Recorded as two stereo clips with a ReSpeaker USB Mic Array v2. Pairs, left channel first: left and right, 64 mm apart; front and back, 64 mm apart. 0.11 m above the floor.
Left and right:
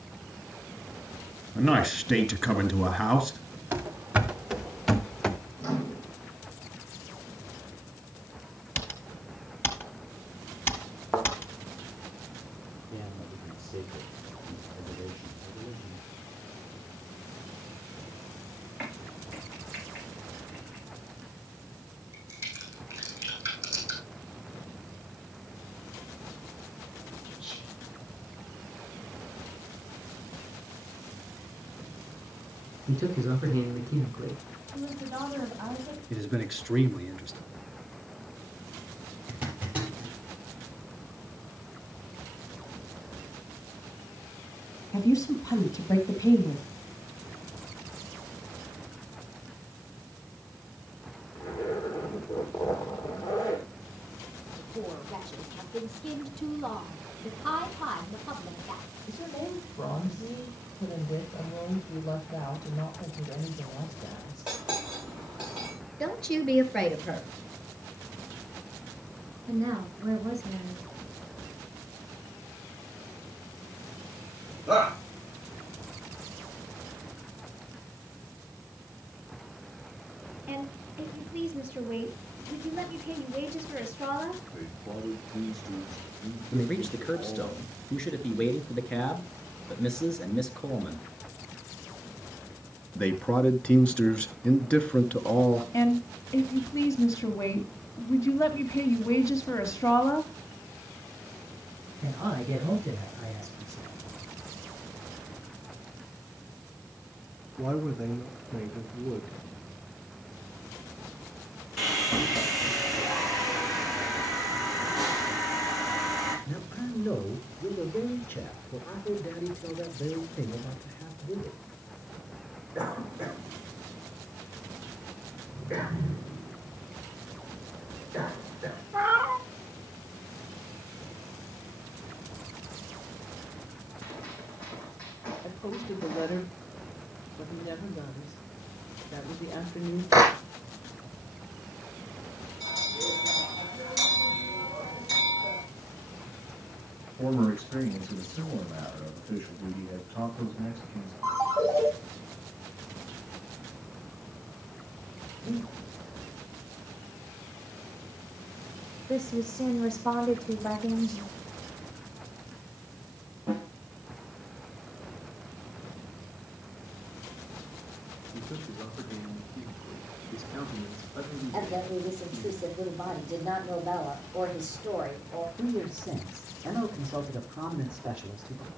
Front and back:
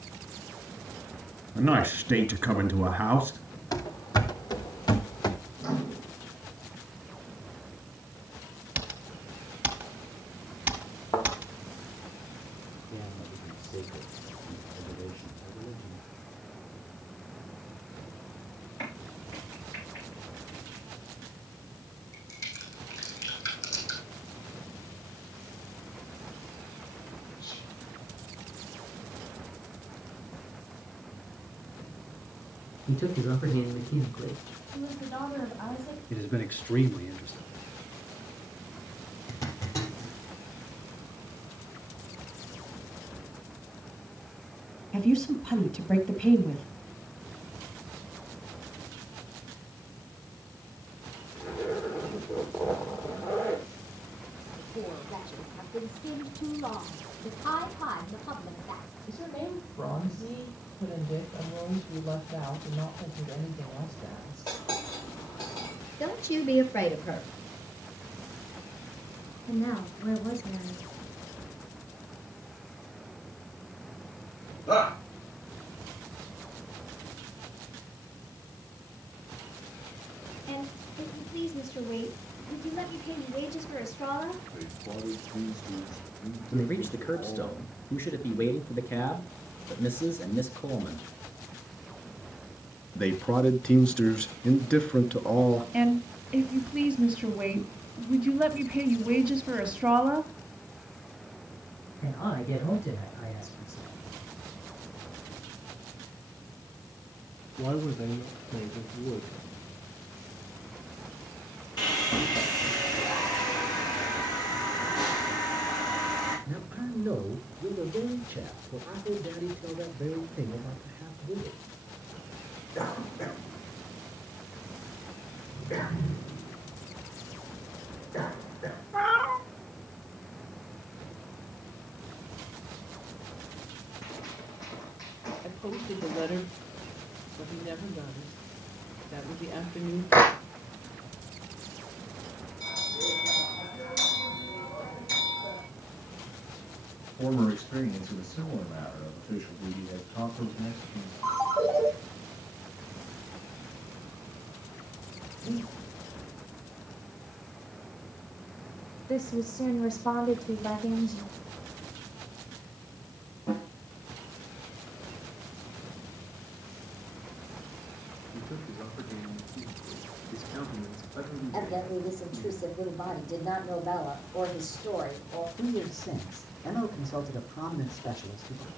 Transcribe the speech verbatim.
A nice state to come into a house. He took his upper hand mechanically. She was the daughter of Isaac? It has been extremely interesting. Have you some putty to break the pain with? The poor wretches have been skinned too long. It's high time the public got. Is her name Bronzy? Put in Dick, I'm willing to be left out and not think of anything else to ask. Don't you be afraid of her. And now, where was Harry? Ah! And if you please, Mister Waite, would you let me pay you wages for Estralla? When they reached the curbstone, who should it be waiting for the cab but Missus and Miss Coleman? They prodded Teamsters, indifferent to all. And if you please, Mister Waite, would you let me pay you wages for Estralla? Can I get home tonight, I ask myself. Why were they not made of wood? Now, I know you're the very chap, for I heard Daddy tell that very thing about the half-witted. I posted the letter, but he never got it. That was the afternoon. Former experience in a similar matter of official duty has taught those Mexicans. This was soon responded to by Genji. He took his upper hand mechanically, his countenance utterly... Evidently this intrusive little body did not know Bella, or his story, or... Two years since, Emo consulted a prominent specialist who...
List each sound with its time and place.
1.6 s a man speaking: straight behind, 1.6 m
3.7 s running footsteps: 30° right, 1.5 m; by 5.4 s 15° left, 1.2 m
5.6 s a microwave: 30° left, 4 m
8.8 s typing on a keyboard: 125° left, 1.8 m
11.1 s a thud: 10° left, 3 m
12.9 s a man speaking: 40° right, 10 m
18.8 s a crack: 10° right, 6 m
22.1 s a crack: 40° right, 4.5 m
27.4 s whispering: 15° right, 3.5 m
32.9 s a man speaking: 45° right, 5.5 m
34.7 s a woman speaking: 40° right, 4 m
36.1 s a man speaking: 5° right, 1.5 m
39.3 s a zipper: 25° right, 3 m
44.9 s a woman speaking: 75° left, 3 m
51.4 s a zipper: 60° left, 3 m
54.6 s a woman speaking: 10° left, 3.5 m
59.1 s a woman speaking: 55° left, 3.5 m
64.5 s cutlery clinking: 10° right, 6 m
66.0 s a woman speaking: 15° left, 2.5 m
69.5 s a woman speaking: 45° right, 5.5 m
74.7 s a shout: 10° right, 6.5 m
80.5 s a woman speaking: 30° right, 2.5 m
84.5 s a man speaking: 5° left, 6 m
86.5 s a man speaking: 20° left, 1.6 m
93.0 s a man speaking: 50° left, 1.1 m
95.7 s a woman speaking: 110° left, 1.7 m
102.0 s a man speaking: 40° right, 7 m
107.6 s a man speaking: 20° right, 2.0 m
111.8 s sawing: straight ahead, 4 m
116.5 s a man speaking: 130° left, 1.5 m
122.8 s a cough: 25° right, 7.5 m
128.9 s a cat meowing: 65° right, 0.9 m
134.0 s a gunshot: 20° left, 5.5 m
135.4 s a woman speaking: 65° left, 2.5 m
140.1 s a clap: 55° right, 3 m
142.6 s a bell: straight ahead, 7.5 m
147.2 s a man speaking: 35° right, 8 m
151.2 s a ringtone: 50° right, 8.5 m
155.4 s breathing: 30° right, 3 m
159.1 s a woman speaking: 10° left, 5.5 m
163.5 s a snare drum: 25° right, 9.5 m
168.3 s a man speaking: 20° left, 4.5 m
171.5 s a woman speaking: 25° right, 4 m
175.6 s a man speaking: 20° right, 4 m